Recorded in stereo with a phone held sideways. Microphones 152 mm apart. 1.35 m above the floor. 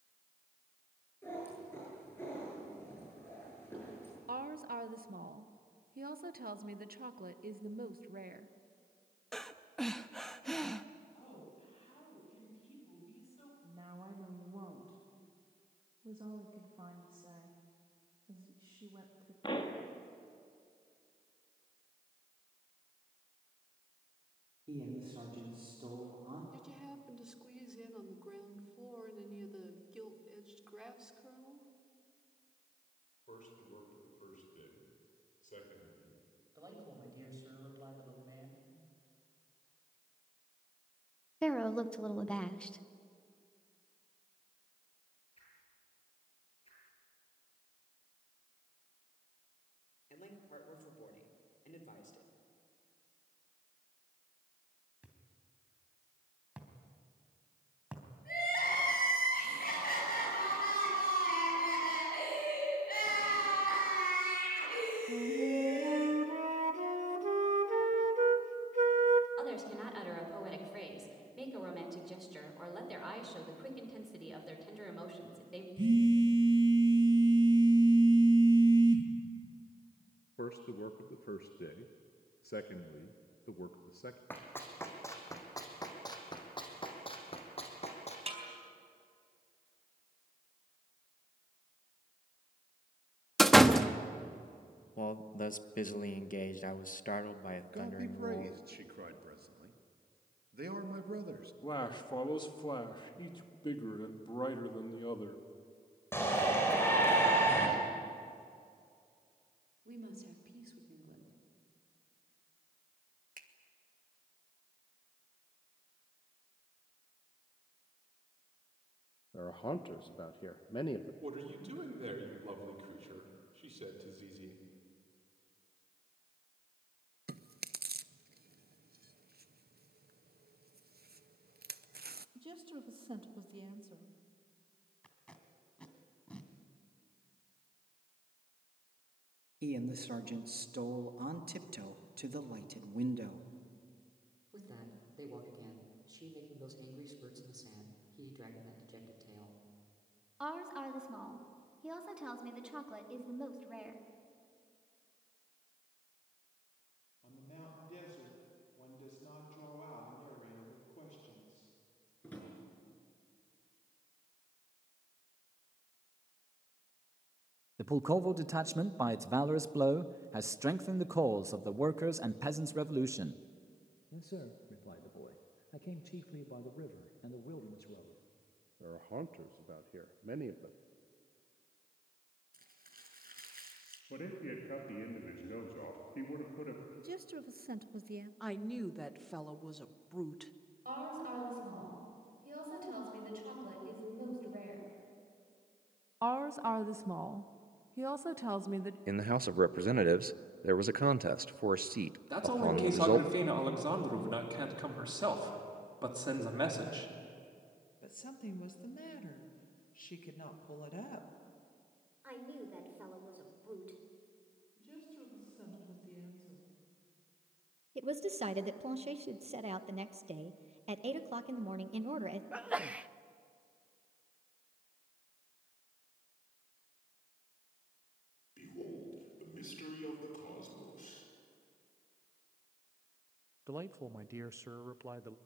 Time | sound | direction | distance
1.2 | a cat meowing | 15° left (ahead or behind) | 9 m
4.3 | a woman speaking | 65° right (ahead or behind) | 1.1 m
9.3 | breathing | centre (ahead or behind) | 1.0 m
11.2 | a woman speaking | 40° left (ahead or behind) | 9 m
13.6 | a woman speaking | 30° right (ahead or behind) | 2 m
19.4 | a pop | 30° left (ahead or behind) | 2 m
24.7 | a man speaking | 35° right (ahead or behind) | 4 m
26.5 | a woman speaking | 5° right (ahead or behind) | 3 m
33.3 | a man speaking | 55° left (ahead or behind) | 6 m
36.5 | a man speaking | 20° right (ahead or behind) | 6.5 m
41.4 | a woman speaking | 5° left (ahead or behind) | 1.1 m
45.4 | a whoosh | 40° left (ahead or behind) | 10 m
50.1 | a man speaking | 55° left (ahead or behind) | 4 m
55.0 | a thud | 10° right (ahead or behind) | 3 m
58.2 | crying | 70° left (ahead or behind) | 9.5 m
65.1 | a flute | 50° right (ahead or behind) | 1.6 m
69.4 | a woman speaking | centre (ahead or behind) | 6 m
75.8 | a phone buzzing | 30° right (ahead or behind) | 2.5 m
80.4 | a man speaking | 85° left | 1.0 m
84.3 | running footsteps | 10° left (ahead or behind) | 4 m
88.3 | a snare drum | 40° right (ahead or behind) | 4 m
93.4 | a door slam | centre (ahead or behind) | 1.1 m
95.0 | a man speaking | 55° left (ahead or behind) | 1.0 m
97.7 | a man speaking | 80° right | 1.6 m
101.6 | a man speaking | 30° left (ahead or behind) | 1.7 m
106.1 | a shout | 15° left (ahead or behind) | 6 m
109.8 | a woman speaking | 75° right (ahead or behind) | 3.5 m
113.4 | a finger snap | 60° right (ahead or behind) | 1.6 m
119.3 | a man speaking | 30° left (ahead or behind) | 0.8 m
121.2 | a man speaking | 45° right (ahead or behind) | 4 m
127.3 | chewing | 80° right | 0.6 m
132.3 | a woman speaking | 35° right (ahead or behind) | 2 m
135.0 | tape being pulled | 5° left (ahead or behind) | 2 m
139.6 | a man speaking | 75° right (ahead or behind) | 1.6 m
144.5 | a man speaking | 25° right (ahead or behind) | 4.5 m
150.4 | a woman speaking | 5° right (ahead or behind) | 2.5 m
157.2 | a man speaking | 50° left (ahead or behind) | 4 m
162.2 | a drawer | 10° left (ahead or behind) | 6.5 m
167.8 | a man speaking | 20° right (ahead or behind) | 0.6 m
174.1 | a man speaking | 85° left | 1.1 m
178.8 | a man speaking | 65° right (ahead or behind) | 0.6 m
182.5 | crumpling | 70° right (ahead or behind) | 3.5 m
184.1 | a man speaking | 70° left (ahead or behind) | 2.5 m
187.0 | a woman speaking | 70° right (ahead or behind) | 0.9 m
188.4 | a woman speaking | centre (ahead or behind) | 1.1 m
190.8 | a woman speaking | 65° right (ahead or behind) | 7.5 m
196.2 | a woman speaking | 15° right (ahead or behind) | 0.7 m
199.1 | a man speaking | 65° right (ahead or behind) | 0.5 m
202.3 | a man speaking | 30° right (ahead or behind) | 3 m
208.0 | a woman speaking | 60° left (ahead or behind) | 1.9 m
212.2 | a woman speaking | 10° right (ahead or behind) | 4 m
214.8 | a woman speaking | 5° left (ahead or behind) | 6 m
217.9 | a woman speaking | 40° right (ahead or behind) | 1.2 m
222.5 | a sneeze | 10° right (ahead or behind) | 0.7 m
228.6 | a man speaking | 60° left (ahead or behind) | 5 m
233.7 | a man speaking | 15° right (ahead or behind) | 0.7 m